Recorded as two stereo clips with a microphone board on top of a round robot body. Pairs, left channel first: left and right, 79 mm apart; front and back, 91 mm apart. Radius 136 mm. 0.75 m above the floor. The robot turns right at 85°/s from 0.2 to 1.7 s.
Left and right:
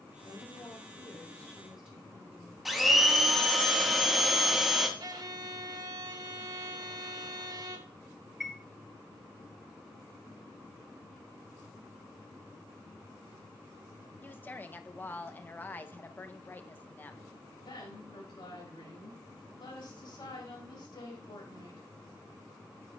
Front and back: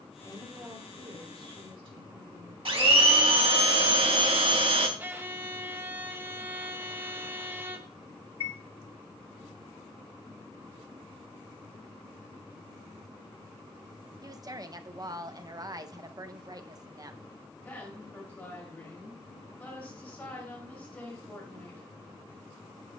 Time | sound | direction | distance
0.2 | a woman speaking | 65° left | 3 m
2.6 | a blender | 175° right | 1.9 m
5.0 | a violin | 115° right | 1.3 m
8.4 | a chime | straight ahead | 1.5 m
14.2 | a woman speaking | 150° left | 0.9 m
17.6 | a woman speaking | 75° left | 6.5 m